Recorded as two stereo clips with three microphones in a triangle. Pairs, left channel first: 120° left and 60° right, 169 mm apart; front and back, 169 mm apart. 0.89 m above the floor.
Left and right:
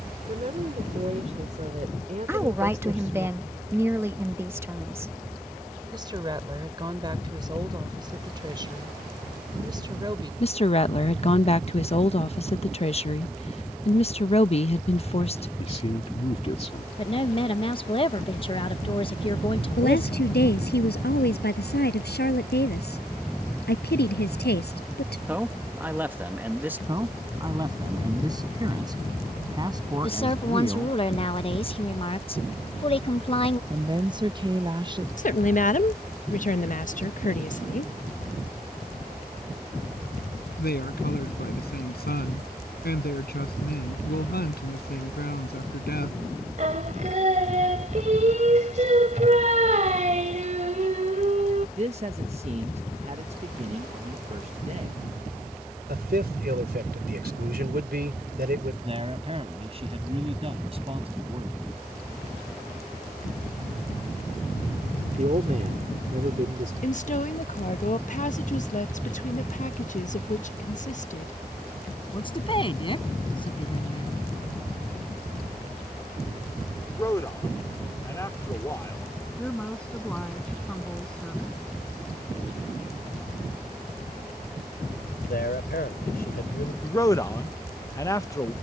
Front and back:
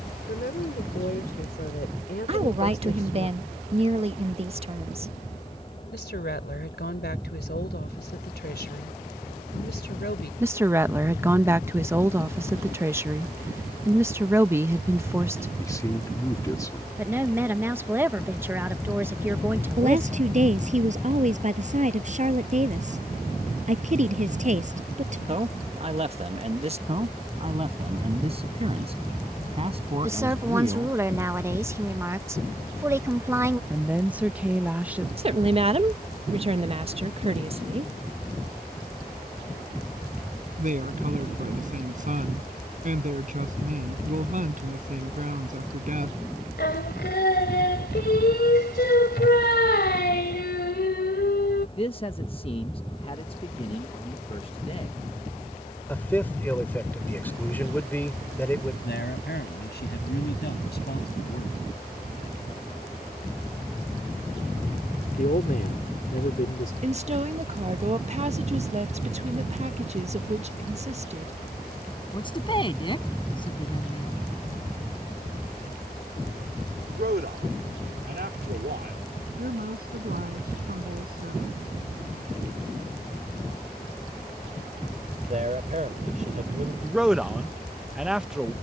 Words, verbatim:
Remembering the voyages of it, I Anthony will write to him Brustlesmith, then, nearly in these terms. Mister Rattler had gone back to his old office at the Treasury, and Mr. Roby Mr. Rattler had gone back to his old office at the Treasury, and Mister Roby had been forced to see to move Ditzel. But no Meadow Mouse will ever venture out of doors if you're going to The last listen. two days he was always by the side of Charlotte Davis. I pitied his taste, but oh, I left them, and this oh, I left them, and this appearance. Passport. We serve one's ruler nowadays, he remarked, fully complying. And then Sir Kay lashed at. Certainly, madam, returned the master courteously. They are colored by the same sun, and their just men will hunt on the same grounds after death. I've got a piece to fry. This, as it seems, had its beginning on the first day. A fifth ill effect of the exclusion would be that it would... There, apparently, she had really done responsible work. The old man had never been distant. In stowing the cargo, a passage was left between the packages of which it consisted. What's to pay, Dick? He rode up, and after a while... Your most obliged, humble servant. There, apparently, she had really... He rode on, and after a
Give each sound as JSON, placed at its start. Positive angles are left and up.
{"t": 0.3, "sound": "a woman speaking", "azimuth_deg": -15}
{"t": 2.3, "sound": "a woman speaking", "azimuth_deg": -130}
{"t": 5.9, "sound": "a woman speaking", "azimuth_deg": 5}
{"t": 10.4, "sound": "a woman speaking", "azimuth_deg": 115}
{"t": 15.6, "sound": "a man speaking", "azimuth_deg": 70}
{"t": 17.0, "sound": "a woman speaking", "azimuth_deg": 115}
{"t": 19.8, "sound": "a woman speaking", "azimuth_deg": 135}
{"t": 25.3, "sound": "a man speaking", "azimuth_deg": -135}
{"t": 26.9, "sound": "a man speaking", "azimuth_deg": -125}
{"t": 30.0, "sound": "a woman speaking", "azimuth_deg": 120}
{"t": 33.7, "sound": "a woman speaking", "azimuth_deg": -100}
{"t": 35.2, "sound": "a woman speaking", "azimuth_deg": 140}
{"t": 40.6, "sound": "a woman speaking", "azimuth_deg": 140}
{"t": 46.6, "sound": "singing", "azimuth_deg": -15}
{"t": 51.8, "sound": "a man speaking", "azimuth_deg": -40}
{"t": 55.9, "sound": "a man speaking", "azimuth_deg": -80}
{"t": 58.8, "sound": "a man speaking", "azimuth_deg": -5}
{"t": 65.2, "sound": "a man speaking", "azimuth_deg": -25}
{"t": 66.8, "sound": "a woman speaking", "azimuth_deg": 145}
{"t": 72.1, "sound": "a woman speaking", "azimuth_deg": 60}
{"t": 76.9, "sound": "a man speaking", "azimuth_deg": -170}
{"t": 79.4, "sound": "a woman speaking", "azimuth_deg": -155}
{"t": 85.3, "sound": "a man speaking", "azimuth_deg": 140}
{"t": 86.8, "sound": "a man speaking", "azimuth_deg": 100}